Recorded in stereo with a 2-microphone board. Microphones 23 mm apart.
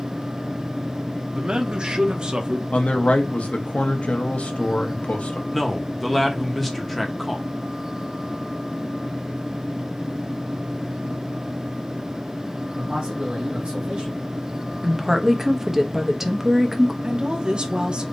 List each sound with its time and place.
1.3 s a man speaking: 40° right (ahead or behind), 0.9 m
2.7 s a man speaking: 70° left (ahead or behind), 0.9 m
5.5 s a man speaking: 5° left (ahead or behind), 1.0 m
12.8 s a man speaking: 40° right (ahead or behind), 1.9 m
14.8 s a woman speaking: 15° right (ahead or behind), 0.8 m
17.0 s a woman speaking: 40° right (ahead or behind), 0.8 m